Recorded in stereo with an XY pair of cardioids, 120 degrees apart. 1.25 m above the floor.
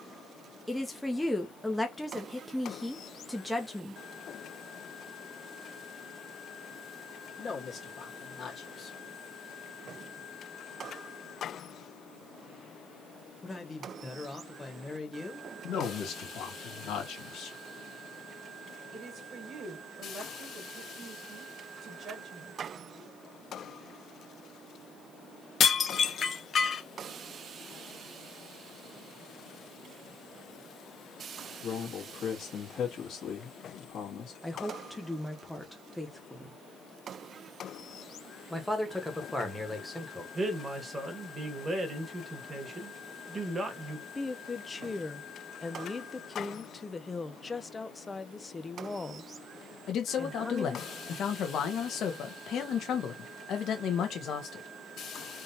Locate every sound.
0.7 s a woman speaking: straight ahead, 0.8 m
7.4 s a man speaking: 45° left, 1.8 m
13.4 s a man speaking: 15° left, 1.5 m
15.6 s a man speaking: 65° left, 2.0 m
18.9 s a woman speaking: 55° right, 1.5 m
25.6 s dishes clattering: 35° left, 0.7 m
31.6 s a man speaking: 50° left, 1.6 m
34.4 s a woman speaking: straight ahead, 1.1 m
38.5 s a man speaking: straight ahead, 1.3 m
40.4 s a man speaking: 30° right, 1.3 m
44.1 s a woman speaking: 15° left, 0.5 m
49.9 s a man speaking: 55° left, 1.3 m